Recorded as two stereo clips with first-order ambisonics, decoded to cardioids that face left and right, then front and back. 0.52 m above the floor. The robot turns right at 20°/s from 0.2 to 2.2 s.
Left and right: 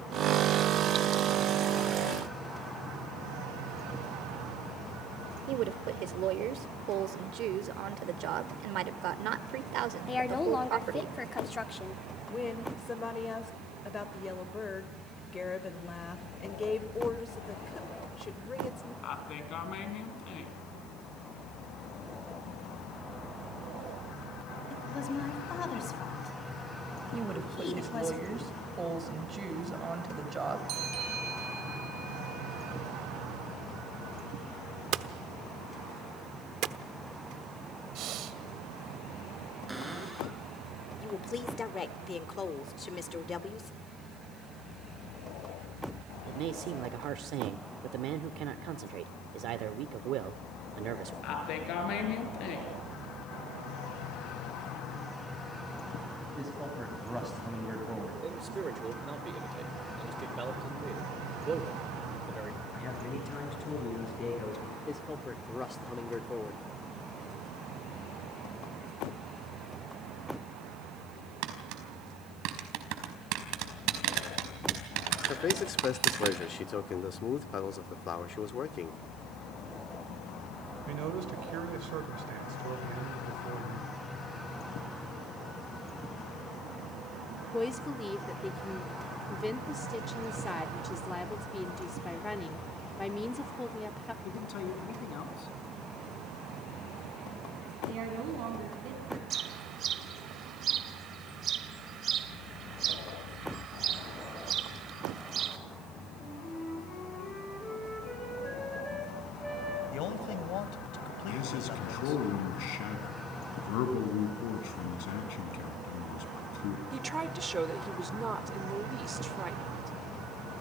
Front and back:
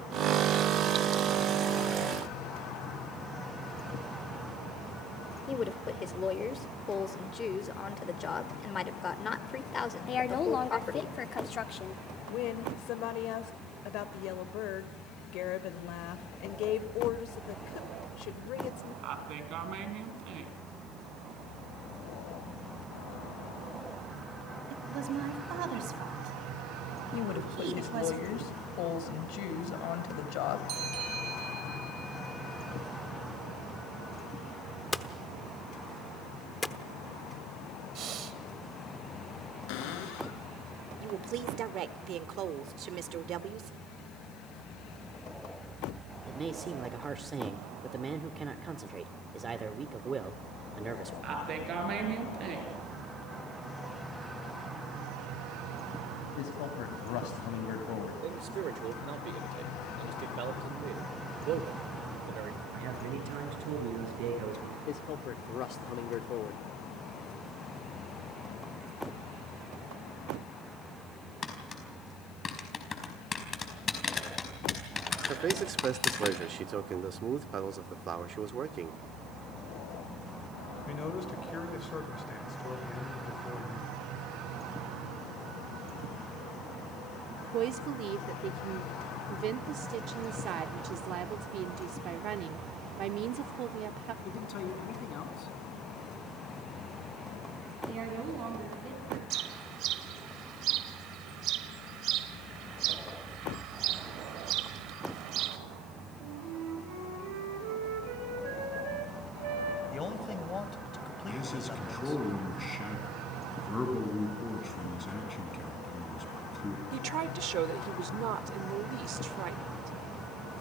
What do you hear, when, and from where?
5.5 s a woman speaking: 65° right, 1.6 m
10.1 s a woman speaking: 30° left, 1.2 m
12.3 s a woman speaking: 20° left, 1.7 m
19.0 s a woman speaking: 140° left, 5.5 m
24.7 s a woman speaking: 155° left, 3 m
27.1 s a woman speaking: 15° right, 3 m
30.7 s a bell: 135° right, 7.5 m
34.9 s hammering: 75° right, 1.1 m
38.0 s breathing: 130° right, 1.6 m
39.7 s a cupboard door: 5° right, 5 m
41.0 s a woman speaking: 150° left, 1.6 m
46.3 s a man speaking: 115° right, 1.1 m
51.2 s a woman speaking: 125° left, 8 m
56.4 s a man speaking: straight ahead, 2.5 m
58.2 s a man speaking: 160° right, 1.8 m
62.7 s a man speaking: 160° left, 8.5 m
64.9 s a man speaking: 20° left, 0.9 m
71.4 s tapping: 70° right, 4.5 m
75.3 s a man speaking: 135° left, 1.1 m
80.9 s a man speaking: 65° right, 2.5 m
87.5 s a woman speaking: 165° left, 0.9 m
94.2 s a man speaking: 50° left, 4 m
97.9 s a woman speaking: 125° right, 5.5 m
99.3 s a bird: 145° right, 1.5 m
106.2 s a flute: straight behind, 7.5 m
109.9 s a man speaking: 70° left, 2.5 m
111.3 s a man speaking: 80° left, 4 m
116.9 s a woman speaking: 160° right, 1.1 m